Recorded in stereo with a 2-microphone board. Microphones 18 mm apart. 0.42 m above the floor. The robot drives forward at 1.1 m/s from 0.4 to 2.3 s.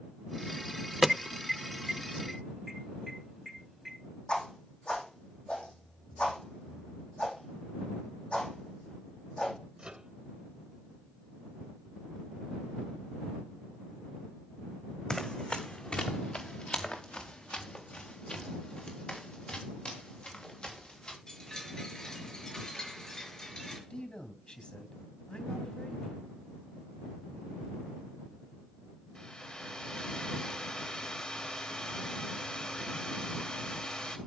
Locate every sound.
1.0 s an alarm: 10° right (ahead or behind), 0.5 m; by 4.0 s 5° right (ahead or behind), 1.7 m
4.3 s a whoosh: 70° left (ahead or behind), 4.5 m
9.8 s a microwave: 55° right (ahead or behind), 1.8 m
15.1 s running footsteps: 45° left (ahead or behind), 1.2 m; by 21.2 s 65° left (ahead or behind), 7.5 m
21.3 s a chime: 45° left (ahead or behind), 5 m
23.9 s a man speaking: 60° left (ahead or behind), 2.5 m
29.1 s a hair dryer: 55° left (ahead or behind), 2.5 m